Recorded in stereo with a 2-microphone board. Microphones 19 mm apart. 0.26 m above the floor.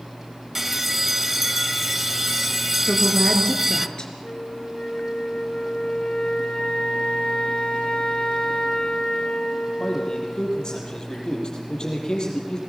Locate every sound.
0.6 s a bell: 20° right (ahead or behind), 0.8 m
2.9 s a woman speaking: 50° left (ahead or behind), 3.5 m
4.2 s a flute: 65° left (ahead or behind), 3.5 m
9.8 s a man speaking: 50° left (ahead or behind), 6.5 m